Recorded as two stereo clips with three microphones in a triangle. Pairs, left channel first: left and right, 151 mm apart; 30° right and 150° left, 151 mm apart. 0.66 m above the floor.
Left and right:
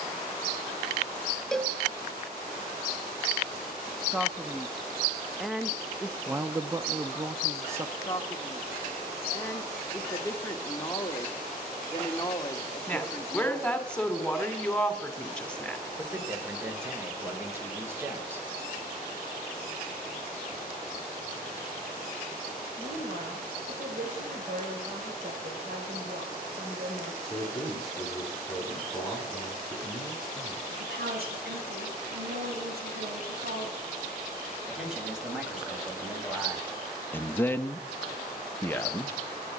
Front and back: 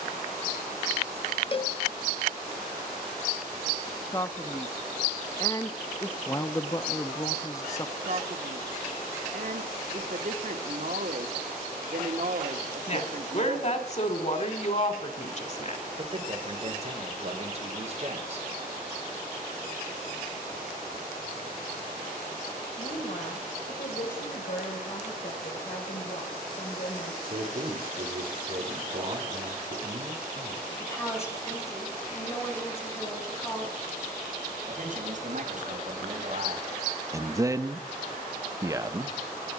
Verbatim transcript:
Coffee meat. And if while the butler brought his sup coffee meat, and if a different knowledge, in a knowledge of now, different where's that soda water you offered me just now? With a different antenna plugged into these jacks. Meanwhile, the position of boiling contraceptives has been blocked from their neck. So it is to the bar and the English song. The palace was empty, and no one answered the altar call. Attention is the microscope of the mental eye. And then he added,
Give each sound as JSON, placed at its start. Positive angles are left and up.
{"t": 1.5, "sound": "a cowbell", "azimuth_deg": 5, "distance_m": 0.6}
{"t": 4.1, "sound": "a man speaking", "azimuth_deg": -5, "distance_m": 0.6}
{"t": 6.3, "sound": "a man speaking", "azimuth_deg": -50, "distance_m": 0.5}
{"t": 8.1, "sound": "a man speaking", "azimuth_deg": 155, "distance_m": 1.2}
{"t": 12.9, "sound": "a woman speaking", "azimuth_deg": 5, "distance_m": 1.9}
{"t": 16.0, "sound": "a man speaking", "azimuth_deg": -165, "distance_m": 2.0}
{"t": 22.8, "sound": "a woman speaking", "azimuth_deg": -55, "distance_m": 3.0}
{"t": 27.2, "sound": "a man speaking", "azimuth_deg": 180, "distance_m": 7.5}
{"t": 30.7, "sound": "a woman speaking", "azimuth_deg": -105, "distance_m": 4.5}
{"t": 34.7, "sound": "a man speaking", "azimuth_deg": -175, "distance_m": 4.5}
{"t": 37.1, "sound": "a man speaking", "azimuth_deg": 140, "distance_m": 0.6}